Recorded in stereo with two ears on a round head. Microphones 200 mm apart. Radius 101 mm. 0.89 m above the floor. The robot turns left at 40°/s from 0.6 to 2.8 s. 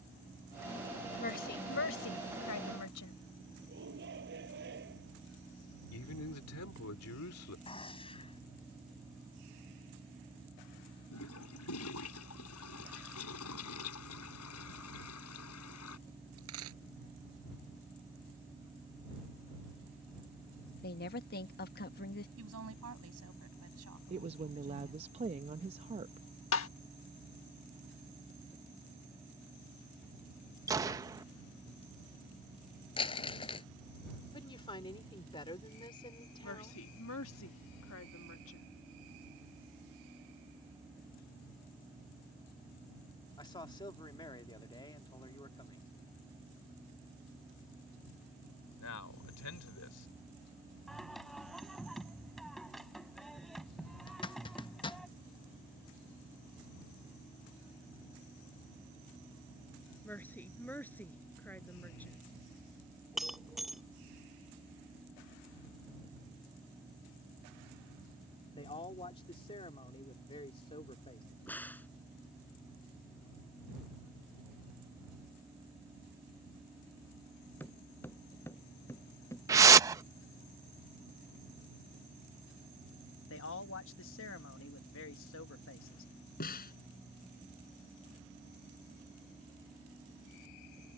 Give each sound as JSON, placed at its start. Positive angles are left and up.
{"t": 1.2, "sound": "a woman speaking", "azimuth_deg": 140}
{"t": 3.7, "sound": "a shout", "side_deg": -55}
{"t": 5.9, "sound": "a man speaking", "side_deg": 75}
{"t": 7.7, "sound": "a gunshot", "side_deg": 25}
{"t": 11.1, "sound": "a toilet flushing", "side_deg": 80}
{"t": 16.4, "sound": "a dropped coin", "side_deg": -80}
{"t": 20.8, "sound": "a woman speaking", "side_deg": 45}
{"t": 22.4, "sound": "a woman speaking", "side_deg": -80}
{"t": 24.1, "sound": "a woman speaking", "side_deg": -25}
{"t": 26.5, "sound": "tapping", "side_deg": 65}
{"t": 30.7, "sound": "a gunshot", "side_deg": -15}
{"t": 33.0, "sound": "crumpling", "side_deg": 25}
{"t": 34.3, "sound": "a woman speaking", "side_deg": 20}
{"t": 36.4, "sound": "a woman speaking", "side_deg": 65}
{"t": 43.4, "sound": "a man speaking", "side_deg": 20}
{"t": 48.8, "sound": "a man speaking", "side_deg": 80}
{"t": 50.9, "sound": "singing", "side_deg": 0}
{"t": 54.1, "sound": "a zipper", "side_deg": 20}
{"t": 60.0, "sound": "a woman speaking", "side_deg": 10}
{"t": 63.1, "sound": "breaking glass", "side_deg": 0}
{"t": 68.6, "sound": "a man speaking", "side_deg": 25}
{"t": 71.5, "sound": "a crack", "side_deg": 10}
{"t": 77.6, "sound": "footsteps", "side_deg": 10}
{"t": 79.5, "sound": "a whoosh", "side_deg": -15}
{"t": 83.3, "sound": "a man speaking", "side_deg": 60}
{"t": 86.4, "sound": "a snare drum", "side_deg": 45}